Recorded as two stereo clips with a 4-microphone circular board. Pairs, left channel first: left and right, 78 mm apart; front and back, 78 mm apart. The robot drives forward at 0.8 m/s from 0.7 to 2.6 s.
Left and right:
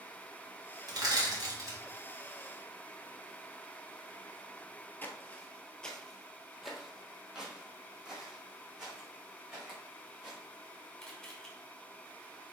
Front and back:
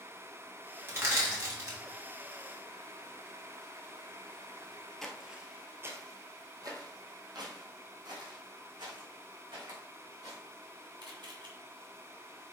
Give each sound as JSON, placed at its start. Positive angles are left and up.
{"t": 0.9, "sound": "crushing", "azimuth_deg": -120, "distance_m": 3.0}
{"t": 5.0, "sound": "footsteps", "azimuth_deg": 80, "distance_m": 1.4}
{"t": 11.0, "sound": "a camera shutter", "azimuth_deg": 175, "distance_m": 3.0}